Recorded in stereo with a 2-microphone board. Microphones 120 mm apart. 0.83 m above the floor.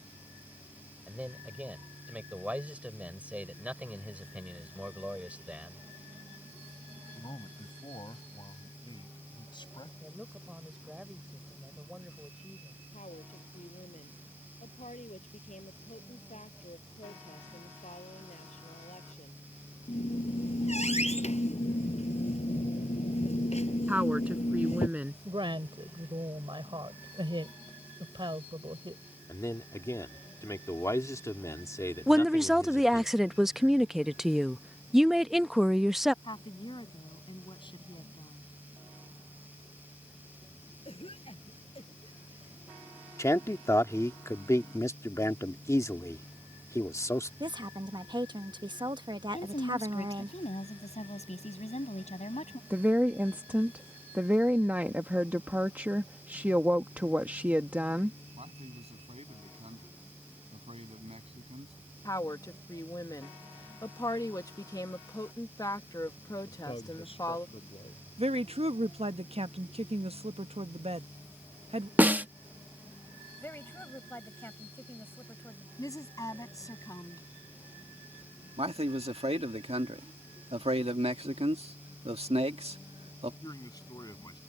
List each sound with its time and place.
1.1 s a man speaking: 10° right (ahead or behind)
7.2 s a man speaking: 40° left (ahead or behind)
10.0 s a woman speaking: 5° right (ahead or behind)
12.9 s a woman speaking: 80° left
19.9 s a squeak: 70° left (ahead or behind)
23.9 s a woman speaking: 10° right (ahead or behind)
25.2 s a woman speaking: 45° right (ahead or behind)
29.3 s a man speaking: 25° left (ahead or behind)
32.1 s a woman speaking: 5° right (ahead or behind)
36.2 s a woman speaking: 45° left (ahead or behind)
40.9 s a cough: 55° left (ahead or behind)
43.2 s a man speaking: 25° left (ahead or behind)
47.4 s a woman speaking: 40° right (ahead or behind)
49.3 s a woman speaking: 70° left (ahead or behind)
52.7 s a woman speaking: 15° right (ahead or behind)
58.4 s a man speaking: 60° right (ahead or behind)
62.0 s a woman speaking: 30° left (ahead or behind)
66.5 s a man speaking: 50° left (ahead or behind)
68.2 s a woman speaking: 60° right (ahead or behind)
72.0 s a snare drum: 15° right (ahead or behind)
73.4 s a woman speaking: 20° left (ahead or behind)
75.8 s a woman speaking: 30° left (ahead or behind)
78.6 s a man speaking: 60° right (ahead or behind)
83.4 s a man speaking: 35° left (ahead or behind)